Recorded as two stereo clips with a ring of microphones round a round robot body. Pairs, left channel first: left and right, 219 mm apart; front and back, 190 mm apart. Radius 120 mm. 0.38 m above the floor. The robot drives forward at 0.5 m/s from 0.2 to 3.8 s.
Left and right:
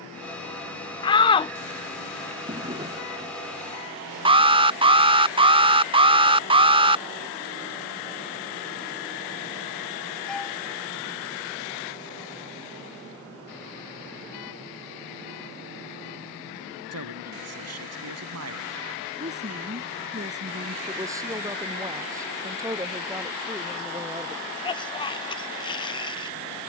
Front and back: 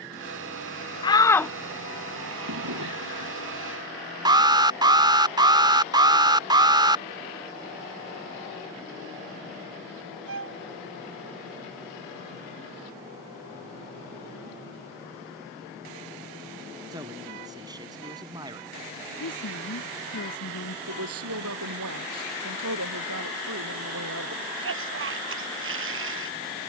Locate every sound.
1.0 s a shout: 40° left; by 1.5 s 80° left
2.5 s a drawer: 160° right
4.2 s an alarm: 130° right
10.3 s a violin: 175° left
16.9 s a man speaking: 105° right
19.2 s a woman speaking: 30° right
20.9 s a woman speaking: 165° right
24.6 s a cough: 160° left